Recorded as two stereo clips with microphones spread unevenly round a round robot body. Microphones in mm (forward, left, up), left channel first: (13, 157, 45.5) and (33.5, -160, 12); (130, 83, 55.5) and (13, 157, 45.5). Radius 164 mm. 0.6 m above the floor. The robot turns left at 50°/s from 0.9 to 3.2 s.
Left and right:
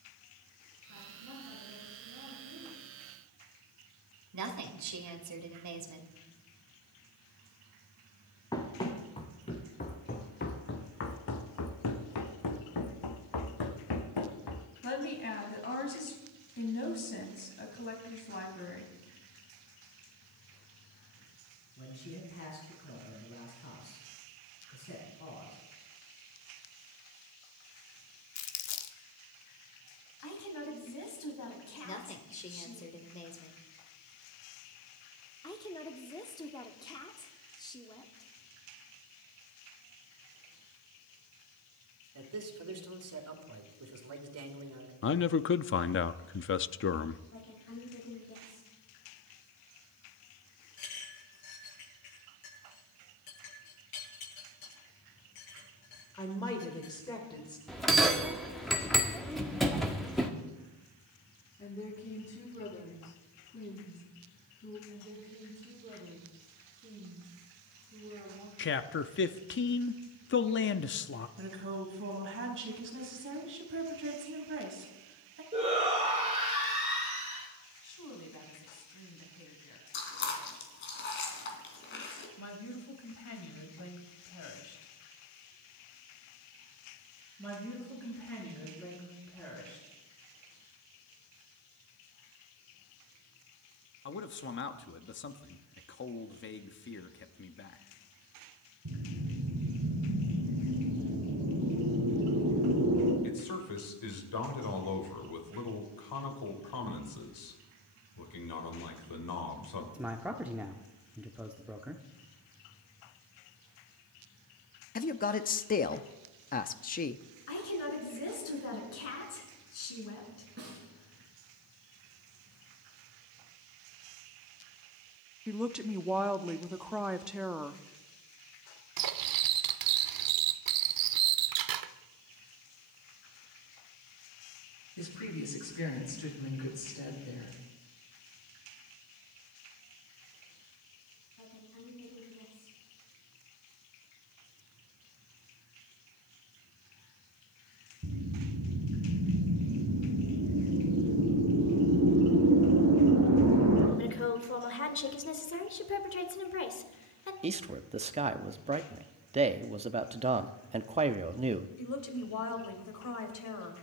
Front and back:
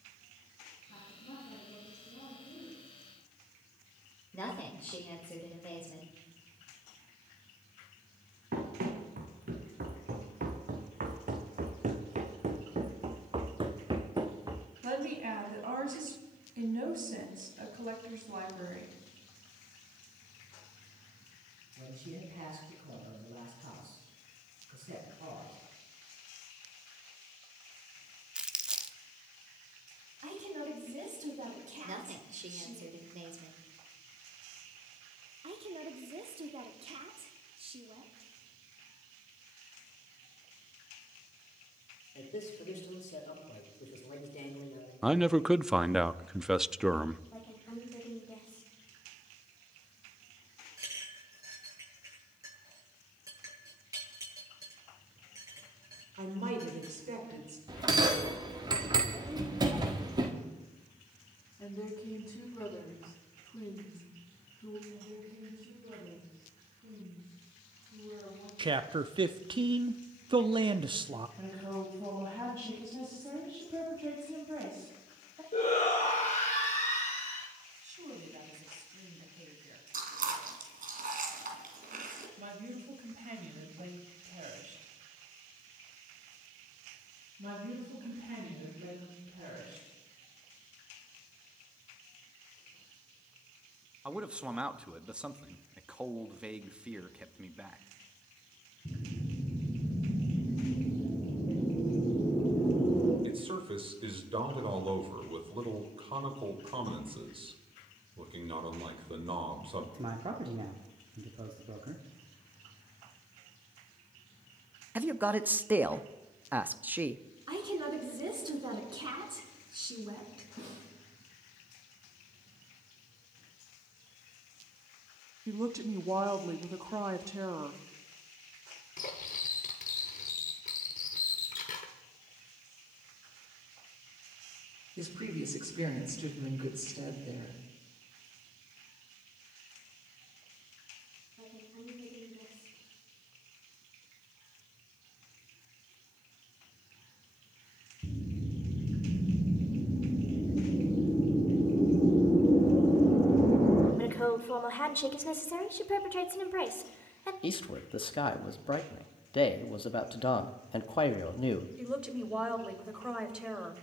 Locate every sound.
0.9 s a woman speaking: 40° right, 6.5 m; by 2.8 s 135° right, 6.5 m
4.3 s a woman speaking: 115° right, 2.5 m
8.5 s running footsteps: 170° left, 3 m; by 14.7 s 85° left, 2.5 m
14.8 s a woman speaking: 150° left, 3.5 m
21.8 s a man speaking: 150° left, 6 m
28.4 s crumpling: 65° left, 1.4 m
30.2 s a woman speaking: 130° left, 4.5 m
31.8 s a woman speaking: 165° left, 2 m
35.4 s a woman speaking: 170° left, 1.6 m
42.1 s a man speaking: 60° right, 3 m
45.0 s a man speaking: 70° left, 0.6 m
47.3 s a woman speaking: 40° left, 4 m
50.8 s a clink: 85° left, 9 m
56.1 s a woman speaking: 170° left, 2 m
57.7 s a bell: 170° right, 1.5 m
61.6 s a woman speaking: 35° left, 6.5 m
64.9 s a woman speaking: 155° right, 6 m
68.6 s a man speaking: 135° left, 0.7 m
71.4 s a woman speaking: 140° right, 4.5 m
75.5 s a shout: 15° right, 3 m
77.8 s a woman speaking: 125° left, 4 m
79.9 s chewing: 150° left, 3 m
82.4 s a woman speaking: 135° left, 3.5 m
87.4 s a woman speaking: straight behind, 10 m
94.0 s a man speaking: 80° left, 1.0 m
98.8 s a whoosh: 130° right, 5 m
103.2 s a man speaking: 105° left, 3 m
109.9 s a man speaking: 170° right, 1.0 m
115.0 s a man speaking: 110° left, 0.7 m
117.5 s a woman speaking: 95° left, 6.5 m
120.6 s a snare drum: 145° right, 8 m
125.5 s a woman speaking: 165° right, 0.8 m
129.0 s cutlery clinking: 75° right, 0.8 m
135.0 s a woman speaking: 105° left, 10 m
141.4 s a woman speaking: 105° left, 6.5 m
148.0 s a whoosh: 135° right, 3.5 m
154.0 s a woman speaking: 45° left, 2 m
157.4 s a man speaking: 40° right, 0.8 m
161.8 s a woman speaking: 65° left, 3 m